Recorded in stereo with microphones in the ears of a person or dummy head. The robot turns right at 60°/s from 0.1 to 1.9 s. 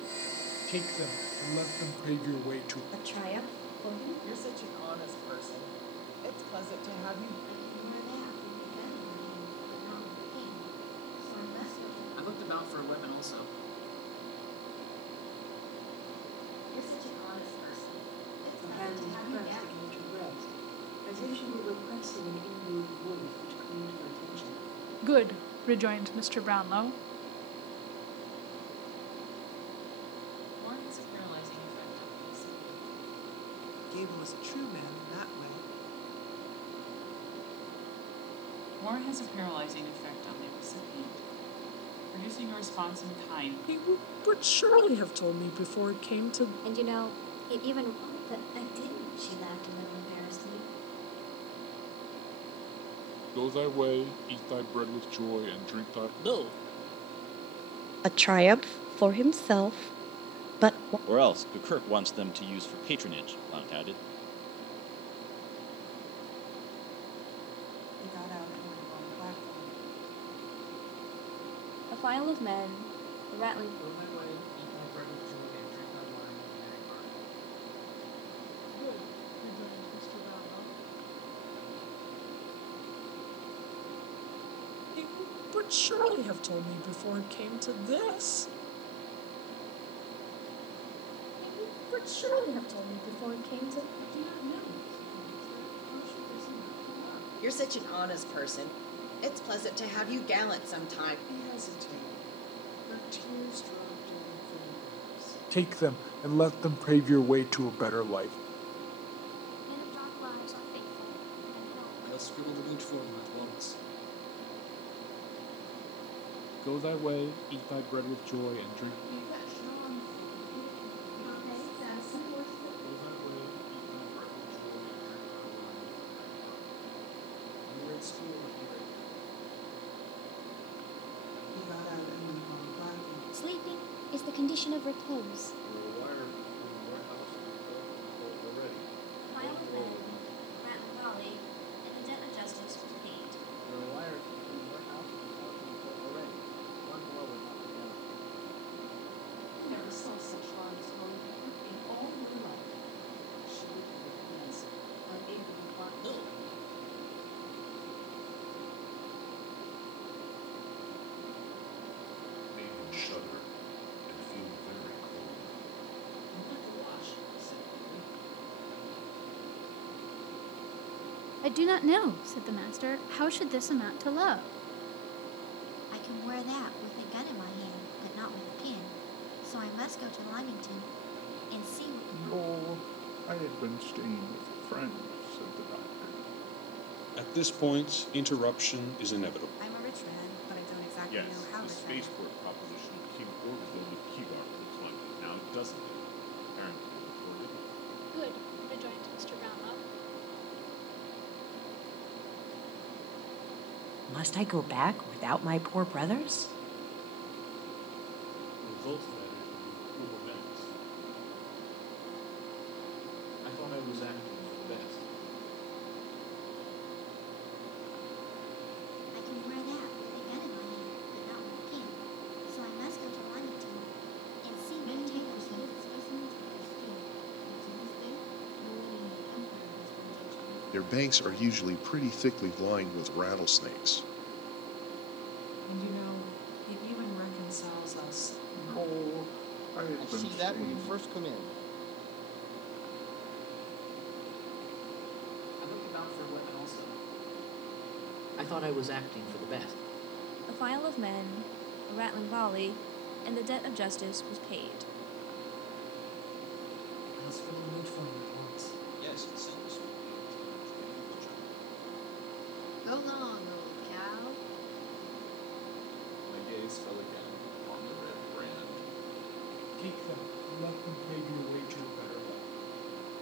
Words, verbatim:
Take them and let them pave your way to a triumph for me. You're such an honest person. It's pleasant to have you. I looked about for women also. You're such an honest person. It's the hand is pressed against your breast, as if she were repressing an inward voice which claimed her attention. Good, rejoined Mister Brownlow. One is a paralyzing effect of P C D. Gable was a true man in that way. War has a paralyzing effect on the recipient, producing a response in kind. He would surely have told me before it came to... And you know, it even... But I didn't, she laughed a little embarrassedly. Go thy way, eat thy bread with joy, and drink thy... No. A triumph for himself, but... Or else, Gurkirk wants them to use for patronage, Blount added. They got out and went on the platform. A file of men, the rattling... Go thy way, eat thy bread with joy, and drink thy wine with merry heart. Good, rejoined Mister Brownlow. He would surely have told me before it came to this. He would surely have told me before it came to... I do not know. You're such an honest person. It's pleasant to have you gallant sometime. He hesitated. Her tears dropped in her fingers. Take them and let them pave your way to a better life. Men of dark lives are faithful and noble. I'll scribble the lute for them at once. Go thy way, eat thy bread with joy, and drink. Sleeping is the condition of repose. I do not know, said the master. How should this amount to love? I can wear that with a gun in my hand, but not with a pin. So I must go to Lymington and see what... Oh, I had been staying with a friend, said the doctor. At this point, interruption is inevitable. I'm a rich man, but I don't exactly yes, know how rich I am. Yes, the spaceport proposition of King Orville with Keegar looks like it now, doesn't it? Apparently reported. Good, rejoined Mister Brownlow. Must I go back without my poor brothers? The results of that are cruel events. I thought I was acting for the best. I can wear that with a gun in my hand, but not with a pin. So I must go to Lymington and see what Taylor's needs. Their banks are usually pretty thickly lined with rattlesnakes. And you know, it even reconciles us. Oh, I I'll see that when you first come in. I looked about for women also. I thought I was acting for the best. A file of men, a rattling volley, and the debt of justice was paid. I'll spill the mood for you at once. Yes, it sounds. Go long, old cow. My gaze fell again upon the red brand. Take them and let them pave your way to a better life.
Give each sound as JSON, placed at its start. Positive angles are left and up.
{"t": 0.7, "sound": "a man speaking", "azimuth_deg": 45, "distance_m": 1.6}
{"t": 2.9, "sound": "a woman speaking", "side_deg": 30, "distance_m": 4.0}
{"t": 4.2, "sound": "a woman speaking", "side_deg": -25, "distance_m": 2.0}
{"t": 7.5, "sound": "a woman speaking", "side_deg": 75, "distance_m": 5.0}
{"t": 12.2, "sound": "a man speaking", "side_deg": 75, "distance_m": 3.0}
{"t": 16.7, "sound": "a woman speaking", "side_deg": 85, "distance_m": 4.0}
{"t": 18.6, "sound": "a woman speaking", "side_deg": 0, "distance_m": 3.5}
{"t": 25.0, "sound": "a woman speaking", "side_deg": -50, "distance_m": 0.8}
{"t": 30.6, "sound": "a woman speaking", "side_deg": 60, "distance_m": 6.0}
{"t": 33.9, "sound": "a woman speaking", "side_deg": 70, "distance_m": 1.0}
{"t": 38.8, "sound": "a woman speaking", "side_deg": -15, "distance_m": 3.0}
{"t": 43.7, "sound": "a woman speaking", "side_deg": 65, "distance_m": 0.6}
{"t": 46.6, "sound": "a woman speaking", "side_deg": -75, "distance_m": 1.0}
{"t": 48.0, "sound": "a woman speaking", "side_deg": 25, "distance_m": 5.5}
{"t": 53.4, "sound": "a man speaking", "side_deg": -30, "distance_m": 0.7}
{"t": 56.2, "sound": "a man speaking", "side_deg": 5, "distance_m": 2.0}
{"t": 58.0, "sound": "a woman speaking", "side_deg": -5, "distance_m": 0.5}
{"t": 61.1, "sound": "a man speaking", "side_deg": -40, "distance_m": 0.7}
{"t": 68.0, "sound": "a woman speaking", "side_deg": -10, "distance_m": 4.0}
{"t": 71.9, "sound": "a woman speaking", "side_deg": -35, "distance_m": 1.3}
{"t": 73.8, "sound": "a man speaking", "side_deg": 50, "distance_m": 9.0}
{"t": 78.7, "sound": "a woman speaking", "side_deg": 70, "distance_m": 1.8}
{"t": 85.0, "sound": "a woman speaking", "side_deg": -80, "distance_m": 1.2}
{"t": 91.4, "sound": "a woman speaking", "side_deg": 15, "distance_m": 3.5}
{"t": 93.9, "sound": "a woman speaking", "side_deg": 55, "distance_m": 9.5}
{"t": 97.4, "sound": "a woman speaking", "side_deg": 55, "distance_m": 2.0}
{"t": 101.3, "sound": "a woman speaking", "side_deg": 40, "distance_m": 3.0}
{"t": 105.5, "sound": "a man speaking", "side_deg": 15, "distance_m": 0.6}
{"t": 109.7, "sound": "a woman speaking", "side_deg": 75, "distance_m": 1.8}
{"t": 112.0, "sound": "a man speaking", "side_deg": 75, "distance_m": 3.0}
{"t": 116.6, "sound": "a man speaking", "side_deg": 25, "distance_m": 0.8}
{"t": 119.1, "sound": "a woman speaking", "side_deg": 75, "distance_m": 3.0}
{"t": 121.2, "sound": "a woman speaking", "side_deg": 55, "distance_m": 3.5}
{"t": 122.8, "sound": "a man speaking", "side_deg": 85, "distance_m": 4.5}
{"t": 127.7, "sound": "a man speaking", "side_deg": 45, "distance_m": 5.0}
{"t": 131.6, "sound": "a woman speaking", "side_deg": 60, "distance_m": 3.0}
{"t": 133.3, "sound": "a woman speaking", "side_deg": 25, "distance_m": 1.0}
{"t": 135.7, "sound": "a man speaking", "side_deg": 40, "distance_m": 3.5}
{"t": 139.2, "sound": "a woman speaking", "side_deg": 55, "distance_m": 9.5}
{"t": 143.7, "sound": "a man speaking", "side_deg": -10, "distance_m": 1.3}
{"t": 149.6, "sound": "a woman speaking", "side_deg": 75, "distance_m": 5.5}
{"t": 156.0, "sound": "a man speaking", "side_deg": 70, "distance_m": 4.5}
{"t": 162.5, "sound": "a man speaking", "side_deg": 35, "distance_m": 6.0}
{"t": 166.3, "sound": "a man speaking", "side_deg": 85, "distance_m": 7.5}
{"t": 171.4, "sound": "a woman speaking", "side_deg": -40, "distance_m": 0.5}
{"t": 175.9, "sound": "a woman speaking", "side_deg": 80, "distance_m": 1.5}
{"t": 182.1, "sound": "a man speaking", "side_deg": -30, "distance_m": 0.8}
{"t": 187.2, "sound": "a man speaking", "side_deg": 40, "distance_m": 1.2}
{"t": 189.6, "sound": "a woman speaking", "side_deg": 60, "distance_m": 1.2}
{"t": 191.1, "sound": "a man speaking", "side_deg": 65, "distance_m": 0.9}
{"t": 198.1, "sound": "a woman speaking", "side_deg": -35, "distance_m": 1.4}
{"t": 204.1, "sound": "a woman speaking", "side_deg": -10, "distance_m": 1.0}
{"t": 208.6, "sound": "a man speaking", "side_deg": 40, "distance_m": 2.5}
{"t": 213.4, "sound": "a man speaking", "side_deg": 25, "distance_m": 6.5}
{"t": 219.1, "sound": "a woman speaking", "side_deg": 65, "distance_m": 4.0}
{"t": 224.8, "sound": "a woman speaking", "side_deg": 90, "distance_m": 9.5}
{"t": 230.7, "sound": "a man speaking", "side_deg": 60, "distance_m": 0.7}
{"t": 235.7, "sound": "a woman speaking", "side_deg": 85, "distance_m": 3.5}
{"t": 238.5, "sound": "a man speaking", "side_deg": 15, "distance_m": 3.0}
{"t": 240.0, "sound": "a man speaking", "side_deg": -30, "distance_m": 0.9}
{"t": 245.6, "sound": "a man speaking", "side_deg": 45, "distance_m": 8.5}
{"t": 248.4, "sound": "a man speaking", "side_deg": -5, "distance_m": 2.5}
{"t": 250.5, "sound": "a woman speaking", "side_deg": -45, "distance_m": 0.6}
{"t": 257.2, "sound": "a man speaking", "side_deg": 80, "distance_m": 9.5}
{"t": 259.0, "sound": "a man speaking", "side_deg": 55, "distance_m": 4.0}
{"t": 262.9, "sound": "a woman speaking", "side_deg": 75, "distance_m": 2.5}
{"t": 266.3, "sound": "a man speaking", "side_deg": 20, "distance_m": 3.5}
{"t": 269.8, "sound": "a man speaking", "side_deg": 45, "distance_m": 7.0}